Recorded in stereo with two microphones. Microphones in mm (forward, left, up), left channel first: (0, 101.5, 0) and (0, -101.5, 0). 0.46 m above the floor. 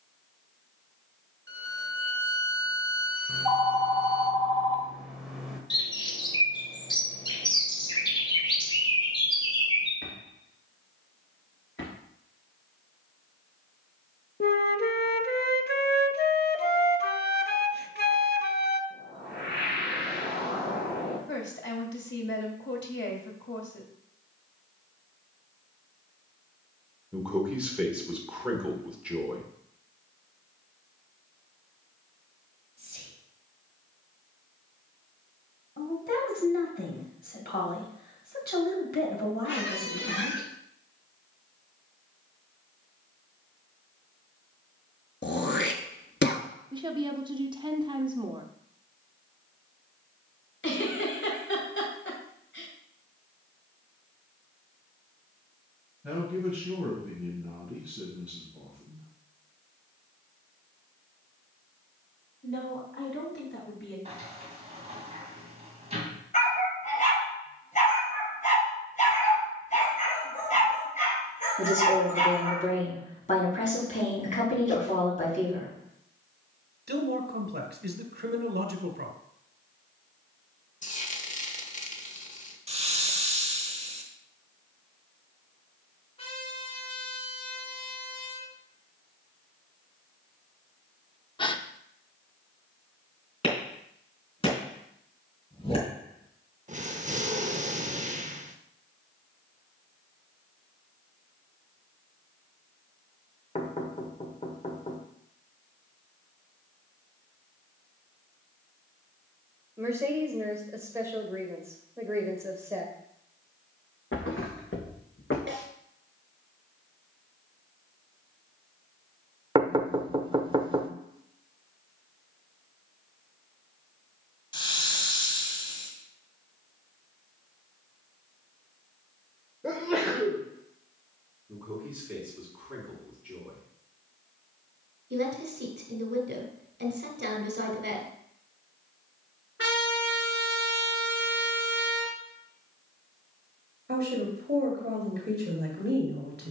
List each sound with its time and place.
1.5 s a violin: 70° right (ahead or behind), 1.1 m
3.3 s a phone ringing: centre (ahead or behind), 1.6 m
5.7 s a bird: 25° left (ahead or behind), 1.6 m
10.0 s a drawer: 75° left (ahead or behind), 3 m
14.4 s a flute: 50° left (ahead or behind), 0.6 m
18.9 s a whoosh: 60° left (ahead or behind), 2.5 m
21.3 s a woman speaking: 65° left (ahead or behind), 2.0 m
27.1 s a man speaking: 5° right (ahead or behind), 1.8 m
32.8 s whispering: 30° right (ahead or behind), 2.5 m
35.8 s a woman speaking: 50° left (ahead or behind), 3 m
39.5 s a squeak: 65° left (ahead or behind), 1.3 m
45.2 s throat clearing: 60° left (ahead or behind), 1.0 m
46.7 s a woman speaking: 20° right (ahead or behind), 0.8 m
50.6 s a giggle: 70° left (ahead or behind), 2 m
56.0 s a man speaking: 5° right (ahead or behind), 3 m
62.4 s a woman speaking: 60° left (ahead or behind), 4 m
64.0 s a sliding door: 35° right (ahead or behind), 1.8 m
66.3 s a dog barking: 35° left (ahead or behind), 4 m
71.6 s a woman speaking: 40° left (ahead or behind), 4 m
74.7 s a whoosh: 35° left (ahead or behind), 0.6 m
76.9 s a man speaking: 55° right (ahead or behind), 1.3 m
80.8 s frying: 40° left (ahead or behind), 1.2 m
82.7 s a hiss: 30° right (ahead or behind), 0.9 m
86.2 s a trumpet: 30° left (ahead or behind), 3 m
91.4 s a gasp: 25° left (ahead or behind), 0.5 m
93.4 s a clap: 30° left (ahead or behind), 3.5 m
96.7 s an explosion: 35° right (ahead or behind), 0.9 m
103.5 s knocking: 35° left (ahead or behind), 1.4 m
109.8 s a woman speaking: 15° right (ahead or behind), 1.9 m
114.1 s a thud: 75° left (ahead or behind), 2.5 m
115.5 s a snare drum: 65° right (ahead or behind), 2.5 m
119.5 s knocking: 25° right (ahead or behind), 0.7 m
124.5 s a hiss: 25° left (ahead or behind), 1.4 m
129.6 s a sneeze: centre (ahead or behind), 1.3 m
131.5 s a man speaking: 5° right (ahead or behind), 4.5 m
135.1 s a woman speaking: 55° right (ahead or behind), 1.8 m
139.6 s a trumpet: 65° left (ahead or behind), 2.0 m
143.9 s a woman speaking: 50° right (ahead or behind), 2.0 m